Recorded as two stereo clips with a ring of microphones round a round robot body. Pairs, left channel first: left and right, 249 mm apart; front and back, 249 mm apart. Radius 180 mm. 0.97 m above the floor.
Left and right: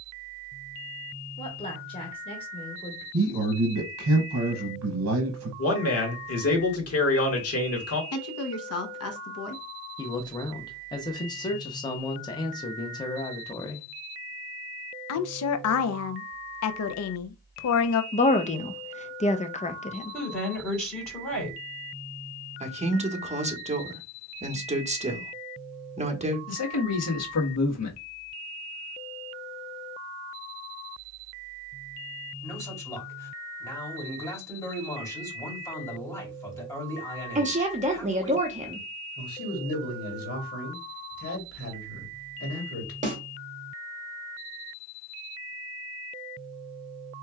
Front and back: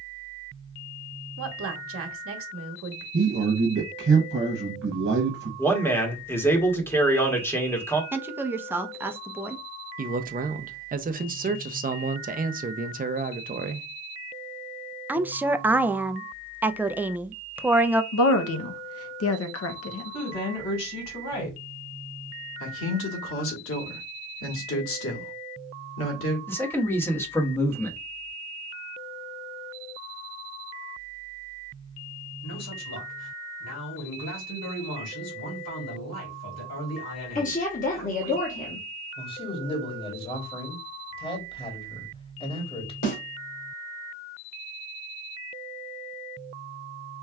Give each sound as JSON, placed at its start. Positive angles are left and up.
{"t": 1.4, "sound": "a woman speaking", "azimuth_deg": 160, "distance_m": 1.2}
{"t": 3.1, "sound": "a man speaking", "azimuth_deg": -130, "distance_m": 0.7}
{"t": 5.6, "sound": "a man speaking", "azimuth_deg": 80, "distance_m": 1.6}
{"t": 8.1, "sound": "a woman speaking", "azimuth_deg": 100, "distance_m": 0.8}
{"t": 10.0, "sound": "a man speaking", "azimuth_deg": 155, "distance_m": 0.6}
{"t": 15.1, "sound": "a woman speaking", "azimuth_deg": 95, "distance_m": 0.5}
{"t": 18.1, "sound": "a woman speaking", "azimuth_deg": 25, "distance_m": 0.8}
{"t": 20.1, "sound": "a woman speaking", "azimuth_deg": 5, "distance_m": 3.5}
{"t": 22.6, "sound": "a man speaking", "azimuth_deg": -30, "distance_m": 1.4}
{"t": 26.5, "sound": "a man speaking", "azimuth_deg": 80, "distance_m": 1.3}
{"t": 32.4, "sound": "a man speaking", "azimuth_deg": 10, "distance_m": 3.0}
{"t": 37.4, "sound": "a woman speaking", "azimuth_deg": -40, "distance_m": 0.9}
{"t": 39.2, "sound": "a man speaking", "azimuth_deg": 70, "distance_m": 2.0}
{"t": 43.0, "sound": "a snare drum", "azimuth_deg": -30, "distance_m": 2.5}